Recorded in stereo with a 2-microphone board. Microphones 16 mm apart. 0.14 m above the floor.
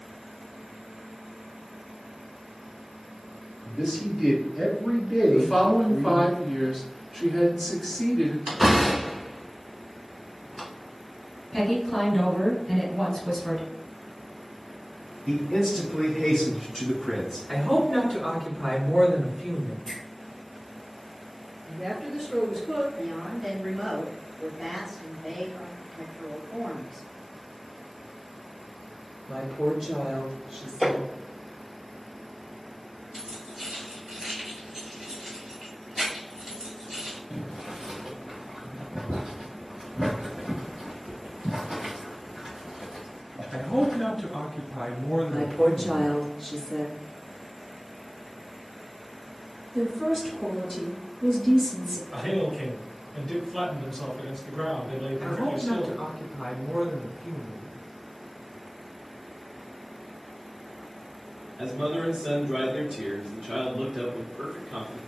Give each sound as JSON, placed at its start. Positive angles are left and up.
{"t": 3.6, "sound": "a man speaking", "side_deg": -30, "distance_m": 1.2}
{"t": 5.2, "sound": "a woman speaking", "side_deg": 0, "distance_m": 1.4}
{"t": 8.5, "sound": "a door slam", "side_deg": -20, "distance_m": 0.8}
{"t": 11.5, "sound": "a woman speaking", "side_deg": 20, "distance_m": 1.3}
{"t": 15.3, "sound": "a man speaking", "side_deg": 10, "distance_m": 1.5}
{"t": 17.5, "sound": "a man speaking", "side_deg": -25, "distance_m": 1.5}
{"t": 19.9, "sound": "a finger snap", "side_deg": 0, "distance_m": 1.5}
{"t": 21.7, "sound": "a woman speaking", "side_deg": -30, "distance_m": 1.7}
{"t": 23.0, "sound": "a woman speaking", "side_deg": -5, "distance_m": 1.3}
{"t": 29.3, "sound": "a woman speaking", "side_deg": -30, "distance_m": 1.7}
{"t": 30.8, "sound": "hammering", "side_deg": -15, "distance_m": 1.2}
{"t": 33.1, "sound": "keys jangling", "side_deg": -30, "distance_m": 1.9}
{"t": 37.3, "sound": "boiling", "side_deg": -65, "distance_m": 1.0}
{"t": 43.5, "sound": "a man speaking", "side_deg": 0, "distance_m": 1.2}
{"t": 45.3, "sound": "a woman speaking", "side_deg": 0, "distance_m": 1.7}
{"t": 49.7, "sound": "a woman speaking", "side_deg": -5, "distance_m": 1.0}
{"t": 52.1, "sound": "a man speaking", "side_deg": 15, "distance_m": 2.0}
{"t": 55.2, "sound": "a man speaking", "side_deg": 25, "distance_m": 1.2}
{"t": 61.6, "sound": "a man speaking", "side_deg": -35, "distance_m": 1.9}